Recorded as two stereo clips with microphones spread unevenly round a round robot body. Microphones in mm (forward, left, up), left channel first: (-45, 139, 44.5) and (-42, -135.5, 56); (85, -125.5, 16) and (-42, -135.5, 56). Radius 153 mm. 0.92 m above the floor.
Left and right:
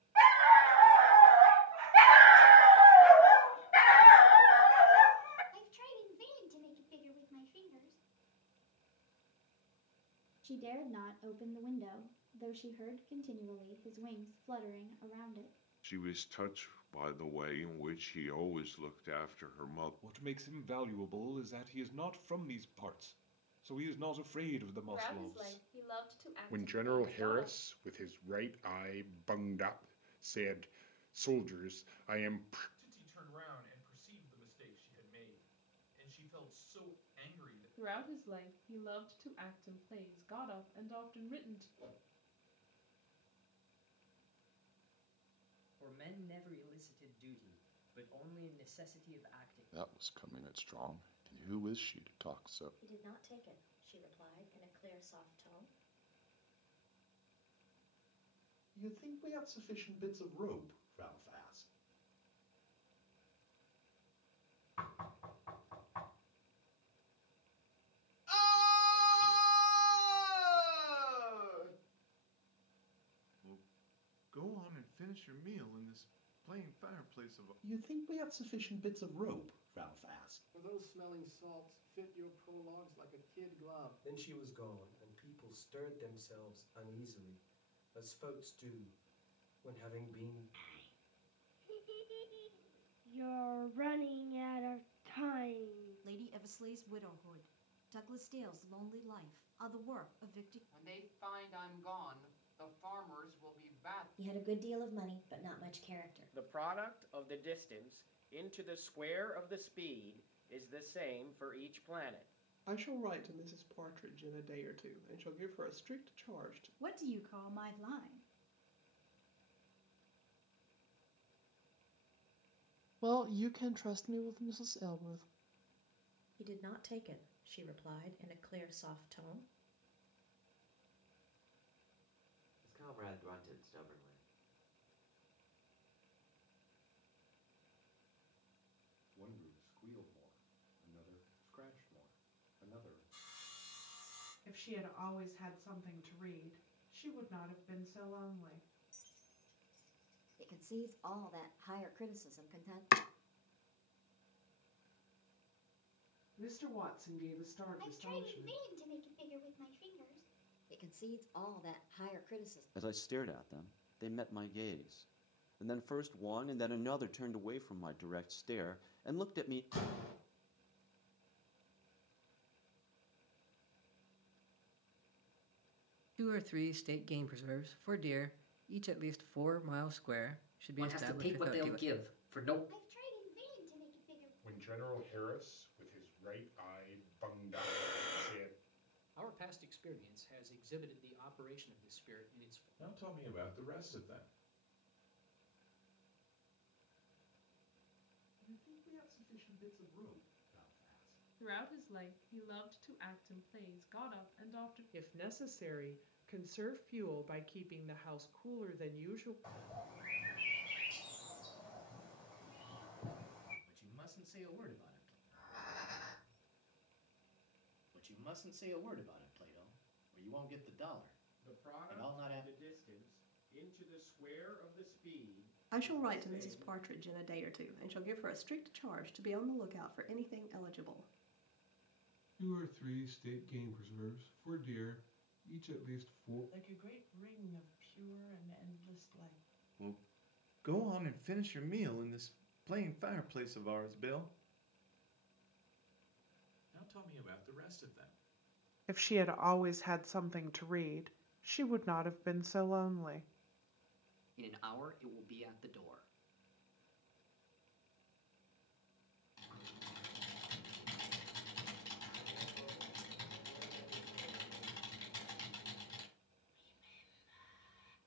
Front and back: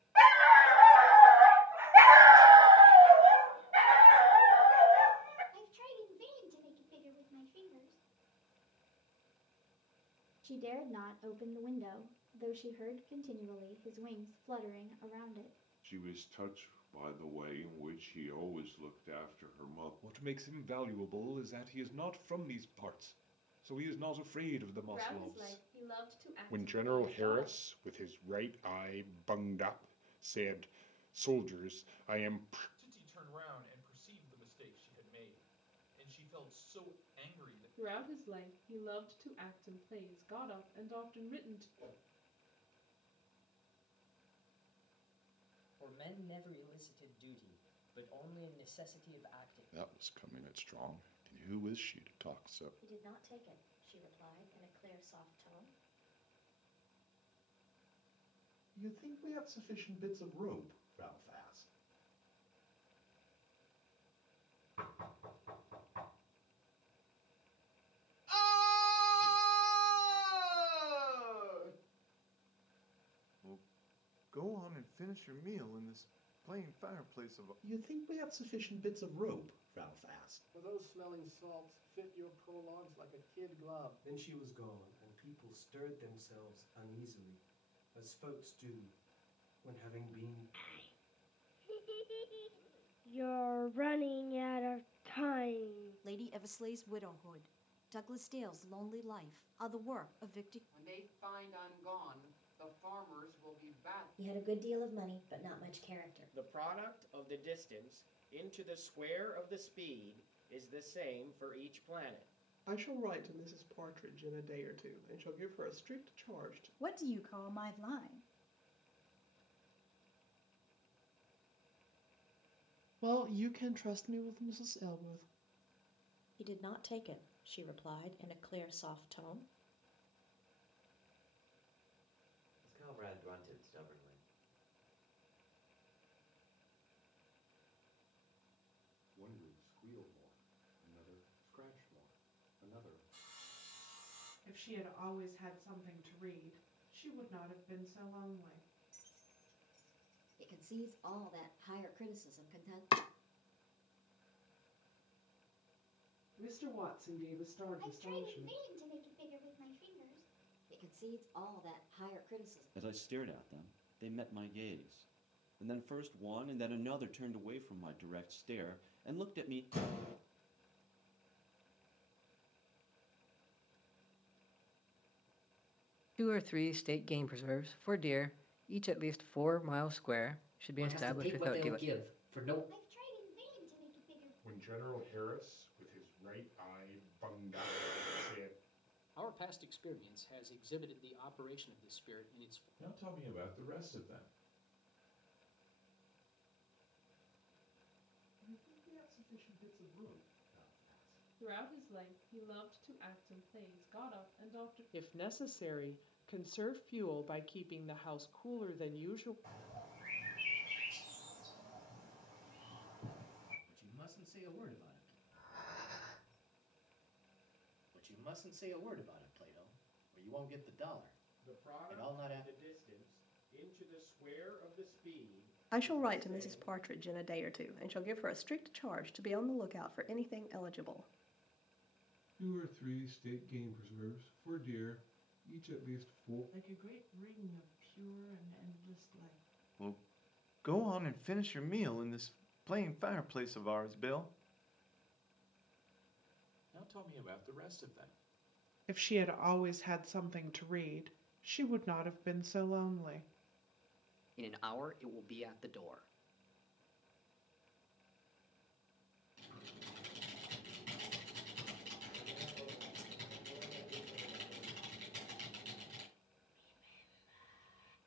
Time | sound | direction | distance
0.1 | a dog barking | 90° right | 1.8 m
5.5 | a man speaking | 150° left | 4 m
10.4 | a woman speaking | 155° right | 1.7 m
15.8 | a man speaking | 135° left | 0.6 m
20.0 | a man speaking | 155° right | 1.0 m
24.9 | a woman speaking | 160° left | 4.5 m
26.5 | a man speaking | 145° right | 0.8 m
32.8 | a man speaking | 130° right | 2.5 m
37.8 | a woman speaking | 165° right | 2 m
41.8 | a whoosh | 160° right | 2.5 m
45.8 | a man speaking | 35° right | 1.5 m
49.7 | a man speaking | 160° right | 0.6 m
52.8 | a woman speaking | 155° left | 3.5 m
58.8 | a man speaking | 160° left | 4 m
64.8 | knocking | 155° left | 6 m
68.3 | a scream | 150° left | 5.5 m
73.4 | a man speaking | 100° right | 1.2 m
77.6 | a man speaking | 160° right | 1.6 m
80.5 | a man speaking | 150° right | 2.5 m
84.0 | a man speaking | 165° left | 3.5 m
90.5 | a child speaking | 75° right | 1.1 m
96.0 | a woman speaking | 75° right | 1.0 m
100.7 | a woman speaking | 175° left | 4 m
104.2 | a woman speaking | 155° right | 2 m
106.3 | a man speaking | 175° right | 1.3 m
112.7 | a woman speaking | 155° right | 1.6 m
116.8 | a woman speaking | 70° right | 1.2 m
123.0 | a woman speaking | 165° right | 0.9 m
126.4 | a woman speaking | 30° right | 1.1 m
132.6 | a man speaking | 170° right | 3 m
139.2 | a man speaking | 175° right | 2.5 m
143.1 | sawing | 135° left | 5.5 m
144.4 | a woman speaking | 140° left | 5 m
148.9 | keys jangling | 150° left | 6 m
150.4 | a woman speaking | 170° right | 1.5 m
152.9 | chopping | 40° left | 0.5 m
156.4 | a woman speaking | 150° left | 5.5 m
157.8 | a man speaking | 155° left | 4.5 m
160.7 | a woman speaking | 140° left | 1.3 m
162.8 | a man speaking | 160° left | 0.7 m
169.7 | a door slam | 135° left | 5 m
176.2 | a man speaking | 60° right | 0.7 m
180.8 | a man speaking | 135° left | 3 m
182.7 | a man speaking | 135° left | 4 m
184.4 | a man speaking | 155° left | 5 m
187.5 | breathing | 160° left | 4 m
189.2 | a man speaking | 30° right | 1.2 m
192.8 | a man speaking | 155° left | 4 m
198.4 | a man speaking | 140° left | 3.5 m
201.4 | a woman speaking | 135° left | 1.9 m
204.9 | a woman speaking | 35° right | 1.1 m
209.4 | a bird | 165° left | 5 m
213.7 | a man speaking | 140° left | 6.5 m
215.2 | breathing | 150° left | 3.5 m
217.9 | a man speaking | 155° right | 2.5 m
221.4 | a man speaking | 140° left | 4.5 m
225.7 | a woman speaking | 70° right | 1.2 m
232.4 | a man speaking | 135° left | 6 m
236.5 | a woman speaking | 155° left | 5 m
239.8 | a man speaking | 50° right | 0.9 m
246.7 | a man speaking | 120° right | 2 m
248.9 | a woman speaking | 170° right | 0.8 m
254.4 | a man speaking | 75° right | 1.2 m
259.4 | typing on a keyboard | 165° left | 5 m
266.2 | whispering | 165° left | 4.5 m